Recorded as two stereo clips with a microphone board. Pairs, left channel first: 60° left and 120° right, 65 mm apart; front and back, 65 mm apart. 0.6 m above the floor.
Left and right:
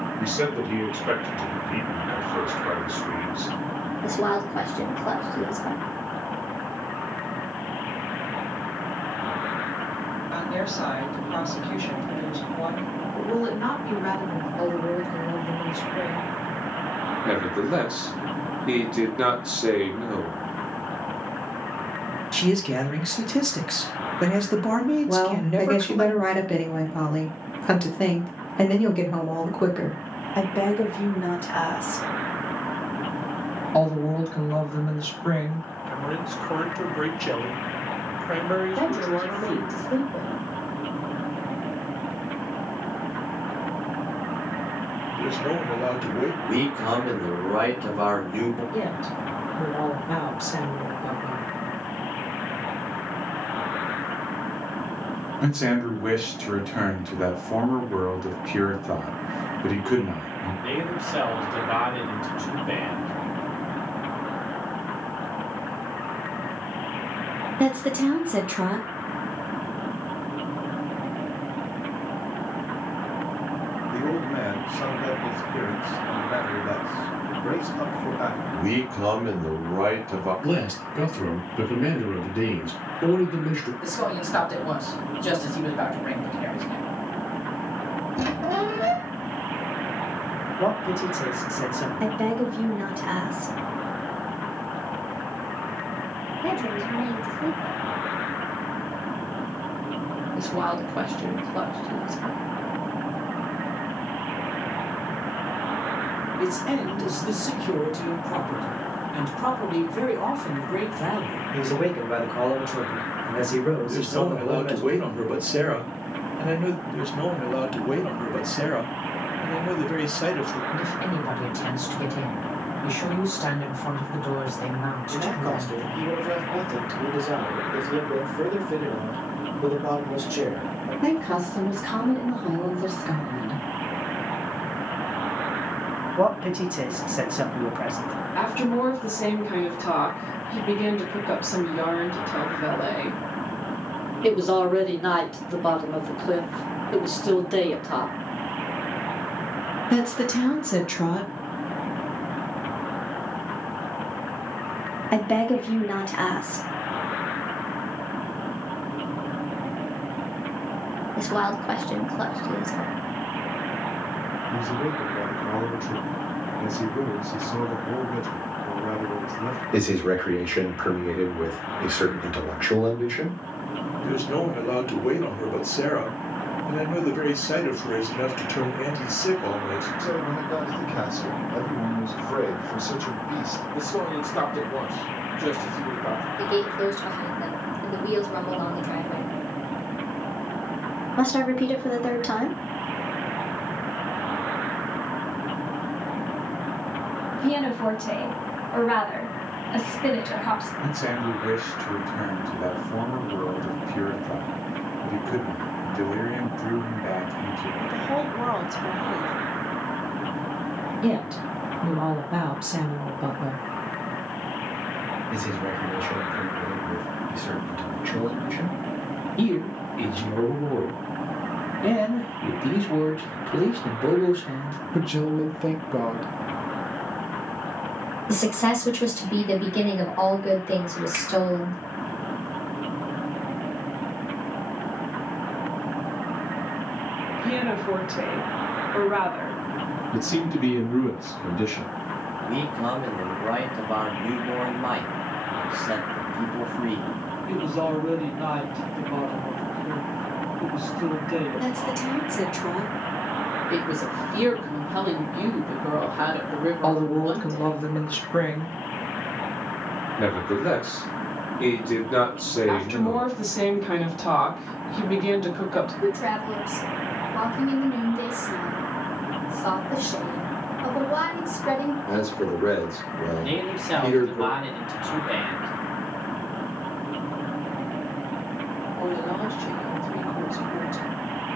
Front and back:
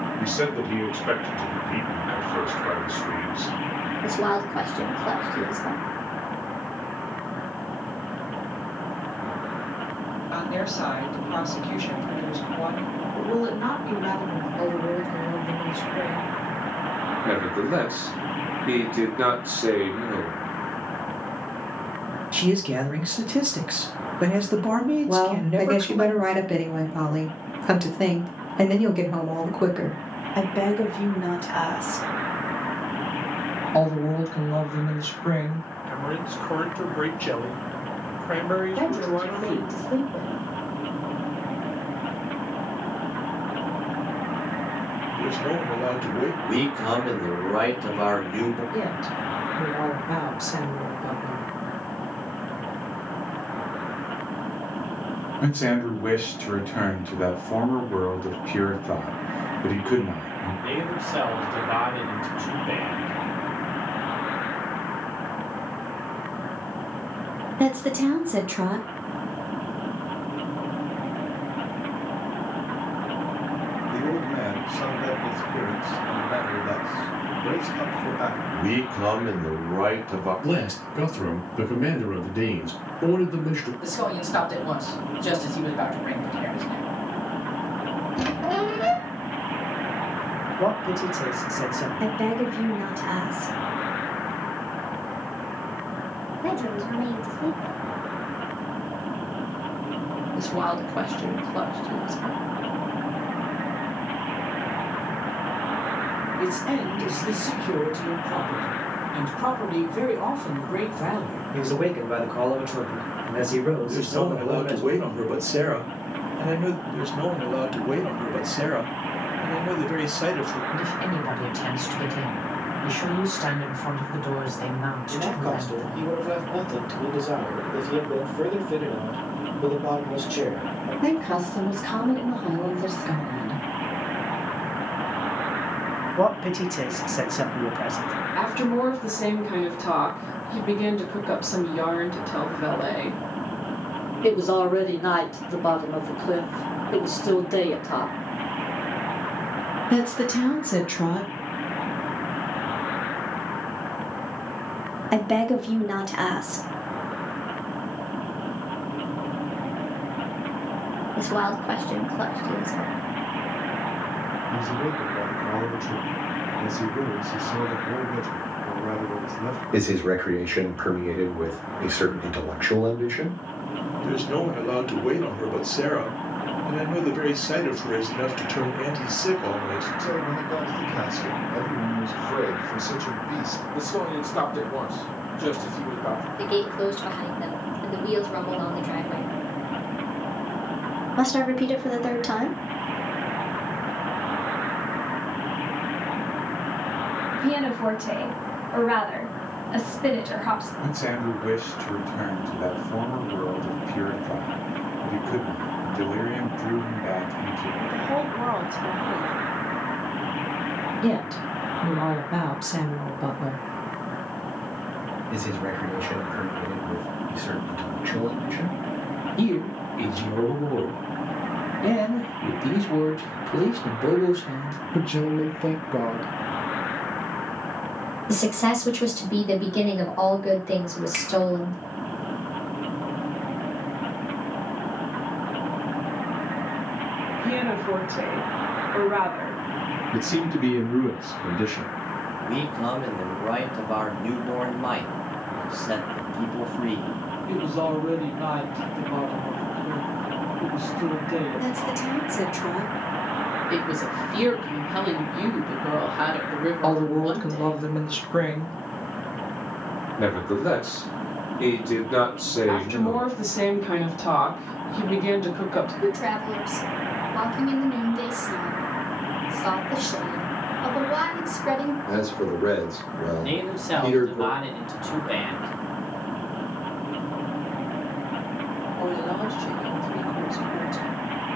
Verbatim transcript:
He said that he expected to be beaten at first by the Swedes. This wild question clutched at his heart. On their side, the prosecution produced one. But will it not be relevant how the Rothan lived in East Prairie? Nevertheless, he did not say no. She is gathering statistics, but as the barmaids well, can never I guess you better ride up anyway, Polly. Come to think, and then you'll get home all the quicker. I beg of you not to ask. All the world can love them in the spring. Tamarinds, currant or grape jelly. Cranberries or dried fruit. To sleep with. There's no one allowed to wait. We come in the right of our newborn. Yet, we're all about Samuel Butler. Prince Andrew wished to return to that former world of pure thought, but he could not. They themselves divided into two bands. That's the town, said Trot. The old man summed up his appearance on the ladder thus, braced up for battle. We come in the right of our... Last, Guthrum, the commander of the Danes, ordered the minstrel... The scullion stopped at once, just as he was about to wring the canary's neck. What pity 'tis, said so. I beg of you not to ask. Bedrooms were made to sleep in. This wild question clutched at his heart. Its end is the security of property, and property very often of great value. He was awakened by the call of a trumpet, and as he rose, there's no one allowed to wait on her but Sarah. And I know there's no one allowed to wait on her but Sarah. And I know the very sight of her. And if anybody attempts to get in, be sure you stand in front of the doors they mount. In that costume, he would have left nothing to be desired if he had been further fitted out with a bottomless chair. That custom was common in the Highlands of Scotland. What pity 'tis, said some who were present. After more of the same kind of talk, he began to cook up some yarn to tell the valet. It was already night at the bottom of the cliff. It was still day atop. That's the town, said Trot. I beg of you not to ask. This wild question clutched at his heart. He was awakened by the call of a trumpet, and as he rose, he saw the whole regiment, or rather what was left. Is his recreation permeated with a certain intellectual ambition? There's no one allowed to wait on her but Sarah, and I know the very sight of her is enough to turn Auntie sick almost. So when they got to the castle, everyone was afraid for such a beast. The scullion stopped at once, just as he was about to... The gate closed behind them, and the wheels rumbled on the driveway. Must I repeat it for the third time? A pianoforte, or rather, a spinet or hops. Prince Andrew wished to return to that former world of pure thought, but he could not, and delirium drew him back into... But the whole world's for his. Yet, knew all about Samuel Butler. Is his recreation permeated with a certain intellectual ambition? Here is your reward. And with these words he placed in Bobo's hand. But gentlemen, thank God. The success which was to be the beginning of all good things was stolen. The pianoforte, or rather... It seemed to be in ruinous condition. We come in the right of our newborn might to set the people free. It was already night at the bottom of the cliff. It was still day. That's the town, said Trot. It was a fear-compelling view the girl had of the river. All the world can love them in the spring. Nevertheless, he did not say no. After more of the same kind of talk, he began to cook up... Two travelers, walking in the noonday sun, sought the shade of a wide-spreading... As for the Reds, well... They themselves Peter divided into two bands. Or a large jug and three quarts of water.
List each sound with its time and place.
0.2 s a man speaking: 65° right, 1.1 m
4.0 s a woman speaking: 55° left, 0.7 m
10.3 s a woman speaking: 5° left, 2.0 m
13.2 s a woman speaking: straight ahead, 2.5 m
14.6 s a woman speaking: 15° left, 2.5 m
17.2 s a man speaking: 175° right, 0.7 m
22.3 s a man speaking: 140° left, 0.6 m
25.1 s a woman speaking: 115° left, 0.7 m
30.4 s a woman speaking: 30° left, 1.1 m
33.7 s a woman speaking: 5° left, 1.4 m
35.9 s a man speaking: 20° right, 0.8 m
38.8 s a woman speaking: 25° left, 1.8 m
45.1 s a man speaking: 10° right, 1.1 m
46.4 s a man speaking: 90° right, 1.0 m
48.7 s a woman speaking: 15° left, 1.7 m
55.4 s a man speaking: 45° right, 0.9 m
60.6 s a man speaking: straight behind, 1.3 m
67.6 s a woman speaking: 160° right, 0.7 m
73.9 s a man speaking: 15° left, 0.9 m
78.5 s a man speaking: 130° right, 1.2 m
80.4 s a man speaking: straight ahead, 1.5 m
83.8 s a man speaking: 5° right, 1.7 m
88.2 s a squeak: 95° right, 0.8 m
90.6 s a man speaking: 15° left, 1.4 m
92.0 s a woman speaking: 165° right, 1.3 m
96.4 s a woman speaking: 10° right, 1.9 m
100.3 s a woman speaking: 75° right, 0.7 m
106.4 s a man speaking: 35° right, 1.3 m
111.5 s a man speaking: 130° left, 0.9 m
113.8 s a man speaking: straight behind, 0.8 m
116.8 s a man speaking: 120° left, 0.5 m
120.7 s a woman speaking: 5° left, 2 m
125.1 s a man speaking: 105° right, 1.2 m
131.0 s a woman speaking: 65° right, 1.2 m
136.2 s a man speaking: 80° right, 0.6 m
138.3 s a woman speaking: 20° left, 1.0 m
144.2 s a man speaking: 20° right, 0.9 m
149.9 s a woman speaking: straight ahead, 0.6 m
155.1 s a woman speaking: 100° left, 0.6 m
161.2 s a woman speaking: 5° right, 0.6 m
164.5 s a man speaking: 10° left, 2.5 m
169.7 s a man speaking: 165° right, 1.1 m
174.0 s a man speaking: 65° left, 0.8 m
180.0 s a man speaking: 10° left, 2 m
183.7 s a man speaking: 40° left, 0.9 m
186.4 s a woman speaking: 55° left, 0.8 m
191.2 s a woman speaking: 85° left, 0.7 m
197.3 s a woman speaking: 125° left, 1.2 m
200.8 s a man speaking: 30° left, 2 m
207.8 s a woman speaking: 155° left, 0.6 m
211.0 s a woman speaking: 80° right, 0.6 m
215.3 s a man speaking: 150° right, 1.3 m
219.4 s a man speaking: straight ahead, 1.1 m
224.9 s a man speaking: 50° right, 0.5 m
228.3 s a woman speaking: 20° left, 1.4 m
231.1 s a finger snap: 105° right, 0.9 m
237.3 s a woman speaking: straight behind, 0.6 m
240.1 s a man speaking: 25° left, 2.5 m
242.4 s a man speaking: 75° right, 0.6 m
247.5 s a man speaking: 170° left, 1.6 m
251.6 s a woman speaking: 15° right, 1.0 m
253.7 s a woman speaking: 105° right, 0.8 m
256.8 s a woman speaking: 40° left, 0.6 m
260.2 s a man speaking: 5° left, 1.1 m
262.7 s a woman speaking: 25° right, 1.3 m
266.0 s a woman speaking: 80° left, 1.2 m
272.1 s a man speaking: 10° left, 1.5 m
273.4 s a man speaking: 85° right, 1.0 m
279.0 s a woman speaking: 5° left, 1.8 m